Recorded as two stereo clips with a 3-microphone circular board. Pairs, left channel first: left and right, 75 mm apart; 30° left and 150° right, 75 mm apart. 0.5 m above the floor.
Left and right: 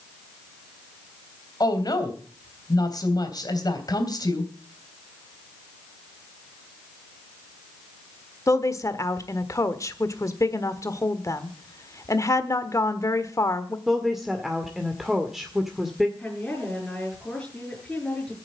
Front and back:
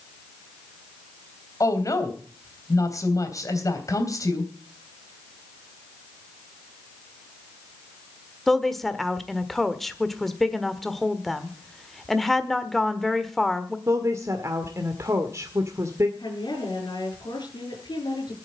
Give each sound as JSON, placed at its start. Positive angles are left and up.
{"t": 1.6, "sound": "a woman speaking", "azimuth_deg": 65, "distance_m": 3.0}
{"t": 8.5, "sound": "a woman speaking", "azimuth_deg": 115, "distance_m": 1.4}
{"t": 13.9, "sound": "a woman speaking", "azimuth_deg": -175, "distance_m": 1.8}
{"t": 16.2, "sound": "a woman speaking", "azimuth_deg": 10, "distance_m": 7.0}